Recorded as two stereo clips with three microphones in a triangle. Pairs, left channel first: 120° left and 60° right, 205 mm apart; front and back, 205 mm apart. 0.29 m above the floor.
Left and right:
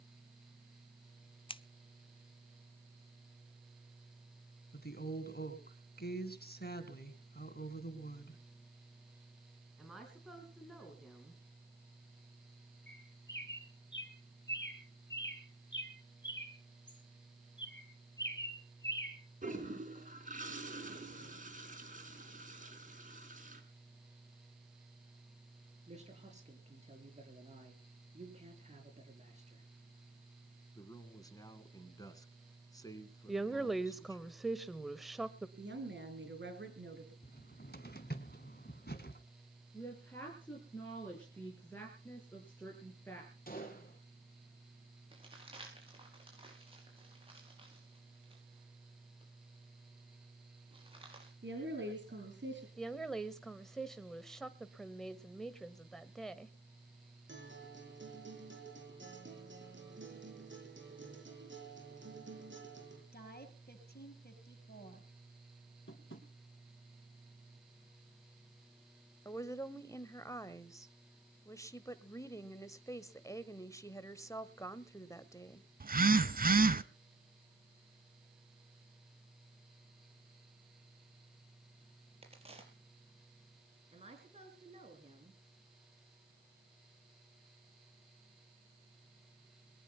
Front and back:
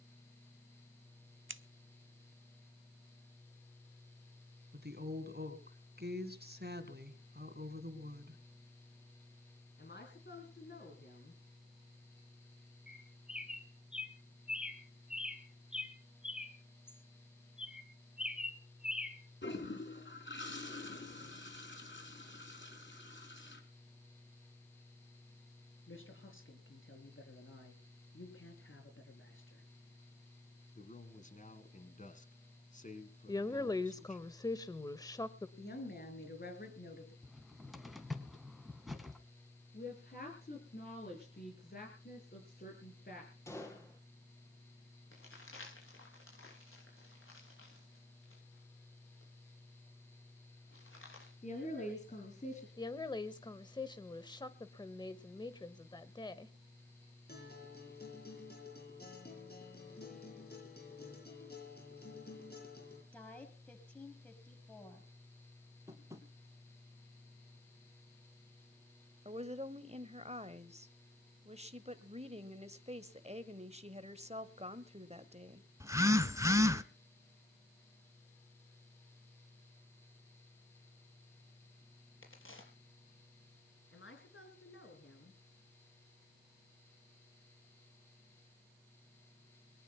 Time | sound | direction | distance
1.5 | scissors | 175° right | 0.5 m
4.7 | a woman speaking | 150° left | 3 m
9.8 | a woman speaking | 30° left | 3 m
12.9 | a bird | 95° left | 2.5 m
19.4 | a toilet flushing | 15° right | 4 m
25.9 | a man speaking | 5° right | 5.5 m
30.8 | a man speaking | 50° left | 2.5 m
33.3 | a woman speaking | 30° left | 1.0 m
35.6 | a woman speaking | 35° right | 4.5 m
37.2 | a cupboard door | 90° left | 2.0 m
39.7 | a woman speaking | 40° left | 5 m
43.5 | a gunshot | 75° left | 5.5 m
45.1 | crumpling | 5° left | 9 m
51.4 | a woman speaking | 50° right | 3 m
52.8 | a woman speaking | 35° left | 1.1 m
57.3 | a guitar | 40° right | 7 m
63.1 | a woman speaking | 80° left | 8 m
65.9 | tapping | 105° left | 3.5 m
69.2 | a woman speaking | straight behind | 1.1 m
75.8 | a phone buzzing | 105° right | 0.8 m
82.2 | a crack | straight ahead | 5 m
83.9 | a woman speaking | straight ahead | 3 m